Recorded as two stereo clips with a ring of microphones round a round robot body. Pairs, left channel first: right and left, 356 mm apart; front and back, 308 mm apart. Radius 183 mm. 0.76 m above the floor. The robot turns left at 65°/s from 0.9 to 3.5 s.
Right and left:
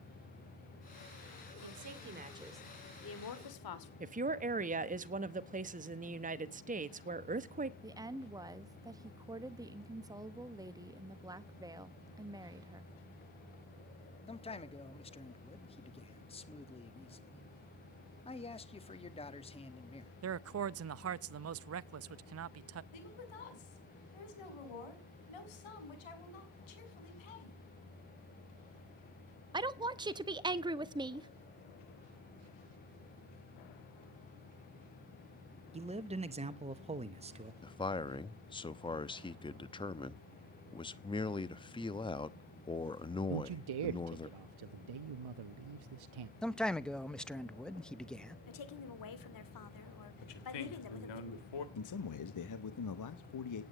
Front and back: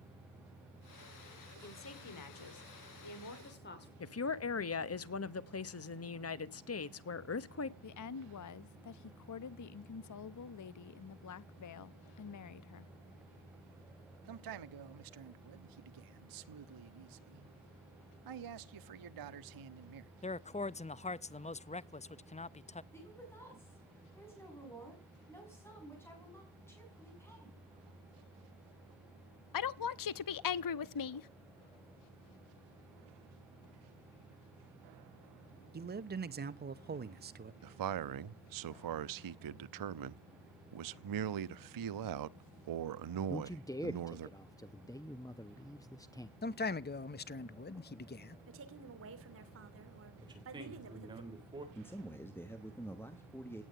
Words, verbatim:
In safety matches, the amorphous phosphor... If your area is one of the places in the United States where earthquake... The end was that he courted the inconsolable lady in the black veil and married her. Some time ago, Mister Underwood, he began, smoothly and easily, I asked you for your daughter's hand in marriage. There are chords in the hearts of the most reckless which cannot be touched. Leave it with us. There is no reward, no sum which I will not cheerfully pay. I don't want you to be angry with me. He lived an example of holiness to it. The firing, so far as he could determine, was merely to feel out or annoy Don't you dare the northern... to take it off till the day your mother leaves this camp. Some time ago, Mister Underwood, he began. By taking them away from their father, or by leaving them with them. In some ways, they have within the last forty-eight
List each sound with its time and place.
1.6 s a woman speaking: 60° left, 3 m; by 3.9 s 60° right, 3 m
4.0 s a woman speaking: 25° left, 1.2 m
7.8 s a woman speaking: 10° left, 0.8 m
14.3 s a man speaking: 165° right, 1.3 m
20.2 s a man speaking: 60° left, 0.6 m
22.9 s a woman speaking: 85° right, 6 m
29.5 s a woman speaking: 10° left, 1.0 m
35.7 s a man speaking: 150° left, 1.1 m
37.6 s a man speaking: 165° right, 0.8 m
43.3 s a man speaking: 80° left, 0.8 m
46.4 s a man speaking: 5° right, 0.8 m
48.5 s a woman speaking: 125° right, 2.5 m
50.2 s a man speaking: 100° right, 3.5 m
51.8 s a man speaking: 80° right, 1.2 m